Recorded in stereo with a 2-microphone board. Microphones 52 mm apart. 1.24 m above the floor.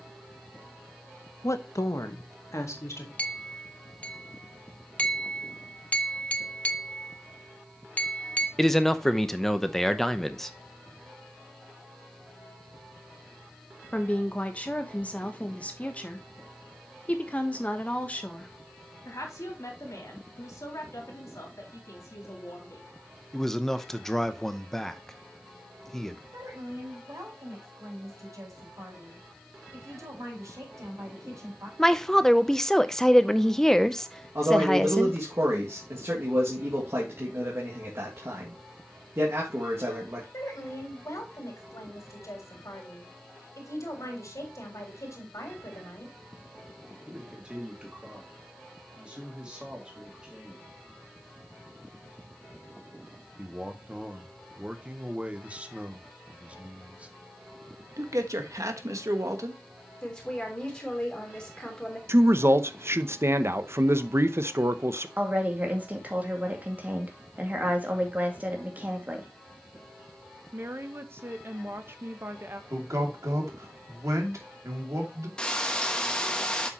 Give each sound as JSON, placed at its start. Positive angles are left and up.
{"t": 1.4, "sound": "a woman speaking", "side_deg": 65, "distance_m": 0.7}
{"t": 3.2, "sound": "a clink", "side_deg": 30, "distance_m": 0.8}
{"t": 8.6, "sound": "a man speaking", "side_deg": 5, "distance_m": 0.7}
{"t": 13.9, "sound": "a woman speaking", "side_deg": 25, "distance_m": 1.1}
{"t": 19.1, "sound": "a woman speaking", "side_deg": 80, "distance_m": 3.0}
{"t": 23.3, "sound": "a man speaking", "side_deg": 5, "distance_m": 0.8}
{"t": 26.3, "sound": "a woman speaking", "side_deg": -85, "distance_m": 5.0}
{"t": 31.8, "sound": "a woman speaking", "side_deg": 10, "distance_m": 0.6}
{"t": 34.4, "sound": "a man speaking", "side_deg": -60, "distance_m": 2.0}
{"t": 40.3, "sound": "a woman speaking", "side_deg": 85, "distance_m": 3.5}
{"t": 47.1, "sound": "a man speaking", "side_deg": -20, "distance_m": 2.5}
{"t": 53.4, "sound": "a man speaking", "side_deg": -25, "distance_m": 1.1}
{"t": 58.0, "sound": "a man speaking", "side_deg": -75, "distance_m": 1.3}
{"t": 60.0, "sound": "a woman speaking", "side_deg": 15, "distance_m": 3.5}
{"t": 62.1, "sound": "a man speaking", "side_deg": -55, "distance_m": 0.7}
{"t": 65.2, "sound": "a woman speaking", "side_deg": -30, "distance_m": 2.0}
{"t": 70.5, "sound": "a woman speaking", "side_deg": -50, "distance_m": 1.1}
{"t": 72.7, "sound": "a man speaking", "side_deg": -75, "distance_m": 2.5}
{"t": 75.4, "sound": "frying", "side_deg": 15, "distance_m": 1.0}